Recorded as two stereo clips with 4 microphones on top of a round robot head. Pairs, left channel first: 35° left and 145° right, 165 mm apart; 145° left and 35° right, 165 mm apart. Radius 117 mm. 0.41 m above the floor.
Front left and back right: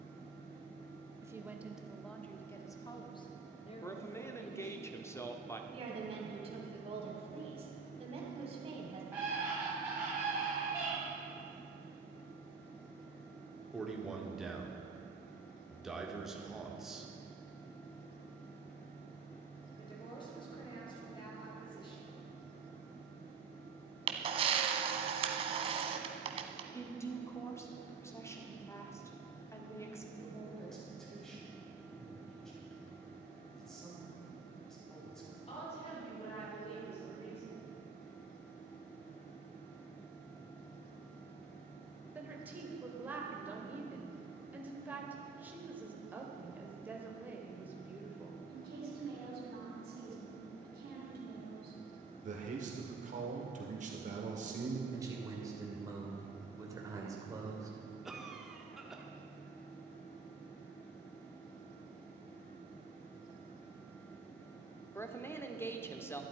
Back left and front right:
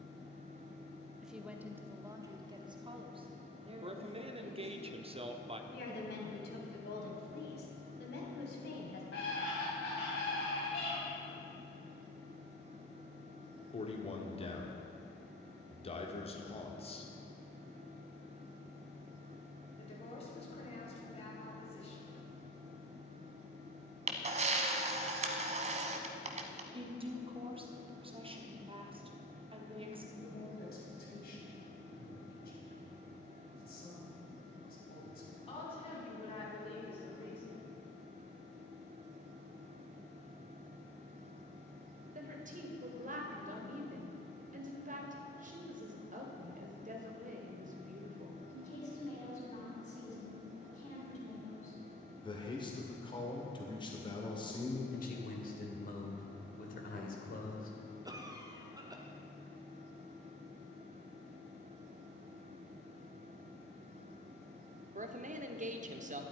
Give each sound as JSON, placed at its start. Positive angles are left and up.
{"t": 1.2, "sound": "a woman speaking", "azimuth_deg": -115, "distance_m": 1.2}
{"t": 3.8, "sound": "a man speaking", "azimuth_deg": -25, "distance_m": 1.1}
{"t": 5.7, "sound": "a woman speaking", "azimuth_deg": 160, "distance_m": 3.0}
{"t": 9.1, "sound": "a scream", "azimuth_deg": 135, "distance_m": 4.0}
{"t": 13.7, "sound": "a man speaking", "azimuth_deg": 130, "distance_m": 1.3}
{"t": 19.8, "sound": "a woman speaking", "azimuth_deg": 95, "distance_m": 3.5}
{"t": 24.1, "sound": "a camera shutter", "azimuth_deg": -85, "distance_m": 0.8}
{"t": 26.7, "sound": "a woman speaking", "azimuth_deg": -25, "distance_m": 1.6}
{"t": 30.1, "sound": "a man speaking", "azimuth_deg": 120, "distance_m": 3.5}
{"t": 35.5, "sound": "a woman speaking", "azimuth_deg": 90, "distance_m": 4.0}
{"t": 42.1, "sound": "a woman speaking", "azimuth_deg": -65, "distance_m": 1.9}
{"t": 48.5, "sound": "a woman speaking", "azimuth_deg": -175, "distance_m": 3.0}
{"t": 52.2, "sound": "a man speaking", "azimuth_deg": -160, "distance_m": 1.8}
{"t": 54.9, "sound": "a man speaking", "azimuth_deg": 150, "distance_m": 2.5}
{"t": 58.0, "sound": "a cough", "azimuth_deg": -60, "distance_m": 1.1}
{"t": 65.0, "sound": "a man speaking", "azimuth_deg": -35, "distance_m": 1.0}